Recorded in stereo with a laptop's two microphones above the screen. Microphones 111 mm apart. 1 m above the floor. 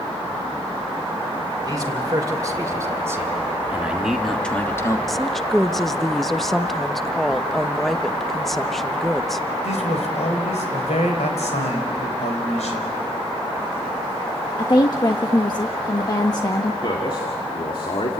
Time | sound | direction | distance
1.6 | a man speaking | 35° right (ahead or behind) | 3.5 m
5.1 | a woman speaking | centre (ahead or behind) | 1.1 m
9.6 | a man speaking | 85° left | 4 m
14.6 | a woman speaking | 35° left (ahead or behind) | 1.1 m
16.8 | a man speaking | 55° left (ahead or behind) | 2 m